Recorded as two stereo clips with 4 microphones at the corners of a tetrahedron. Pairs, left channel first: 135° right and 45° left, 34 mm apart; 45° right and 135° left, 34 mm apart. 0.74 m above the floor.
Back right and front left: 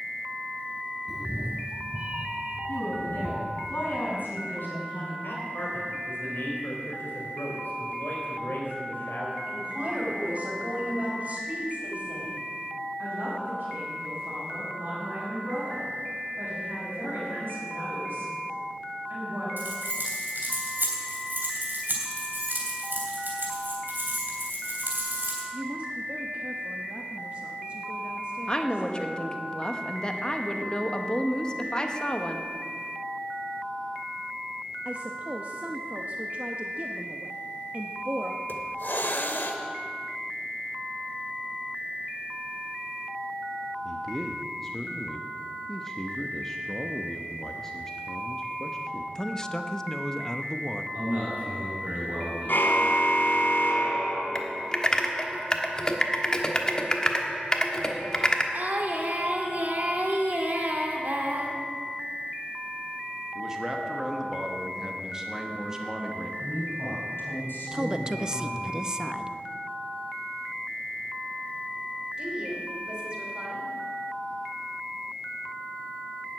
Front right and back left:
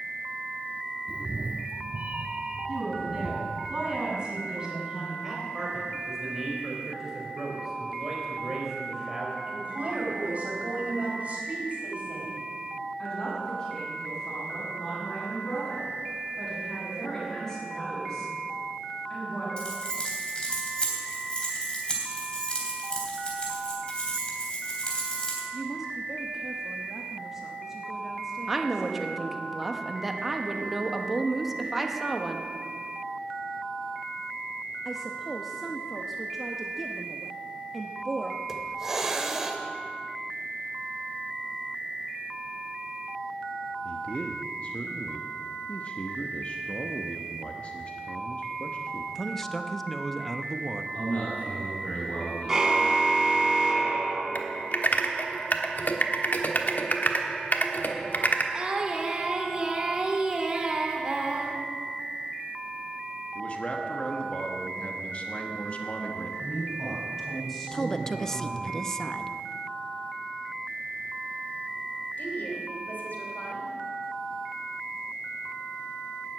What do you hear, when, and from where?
1.1 s a cat meowing: 120° left, 0.9 m; by 3.7 s 85° left, 2 m
2.7 s a woman speaking: 160° right, 6 m
5.2 s a man speaking: 145° right, 4 m
9.5 s a woman speaking: 90° left, 4 m
13.0 s a man speaking: 30° left, 6.5 m
19.6 s keys jangling: 20° left, 3 m
25.5 s a woman speaking: 70° left, 0.9 m
28.5 s a woman speaking: 155° right, 1.0 m
34.9 s a woman speaking: 50° left, 0.7 m
38.5 s a hiss: 145° right, 1.1 m
43.8 s a man speaking: 65° right, 0.8 m
49.1 s a man speaking: 115° right, 0.6 m
50.9 s a man speaking: 10° left, 6 m
52.5 s a car horn: 150° right, 2.5 m
54.4 s typing on a keyboard: 70° right, 1.2 m
58.5 s singing: 75° left, 1.4 m
63.4 s a man speaking: 20° right, 1.3 m
66.4 s a man speaking: 130° right, 3.5 m
67.7 s a woman speaking: 15° left, 0.5 m
72.2 s a woman speaking: 15° right, 3 m